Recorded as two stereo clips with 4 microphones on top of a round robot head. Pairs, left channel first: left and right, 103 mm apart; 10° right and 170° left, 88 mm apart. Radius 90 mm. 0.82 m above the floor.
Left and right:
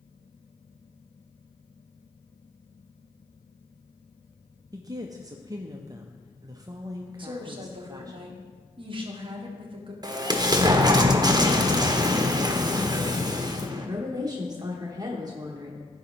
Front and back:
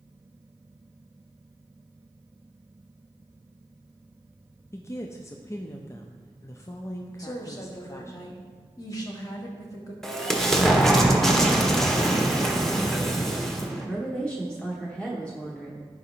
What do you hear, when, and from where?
4.7 s a woman speaking: 55° right, 0.6 m
7.2 s a woman speaking: 60° right, 1.4 m
10.0 s an explosion: 95° right, 1.0 m
13.8 s a woman speaking: 80° right, 1.1 m